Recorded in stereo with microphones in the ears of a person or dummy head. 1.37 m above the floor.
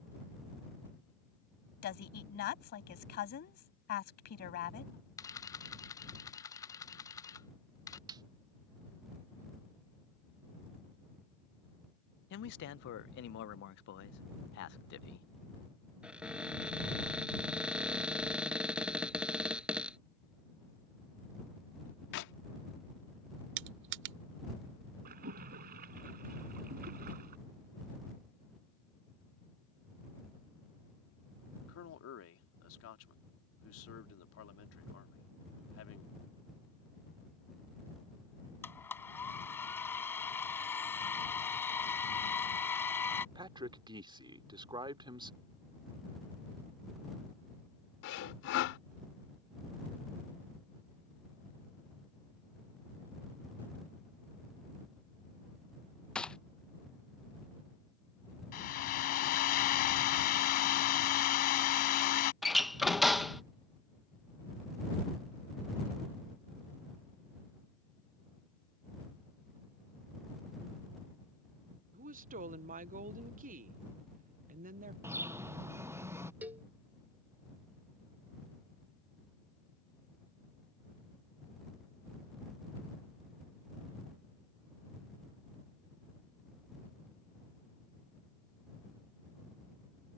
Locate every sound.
1.8 s a woman speaking: 60° left (ahead or behind)
5.2 s a camera shutter: 25° left (ahead or behind)
8.1 s a snare drum: 25° right (ahead or behind)
12.3 s a man speaking: 70° left (ahead or behind)
16.0 s a cupboard door: centre (ahead or behind)
22.1 s a clap: 70° left (ahead or behind)
23.6 s crushing: 65° right (ahead or behind)
25.1 s a splash: 45° right (ahead or behind)
31.7 s a man speaking: 80° left
38.6 s a blender: 15° left (ahead or behind)
43.4 s a man speaking: 20° right (ahead or behind)
48.0 s sawing: 70° left (ahead or behind)
56.1 s a gunshot: 10° left (ahead or behind)
58.5 s a hair dryer: 60° left (ahead or behind)
62.4 s a door slam: 5° right (ahead or behind)
71.9 s a woman speaking: 40° right (ahead or behind)
75.0 s a bird: 10° right (ahead or behind)
76.4 s a cowbell: 10° right (ahead or behind)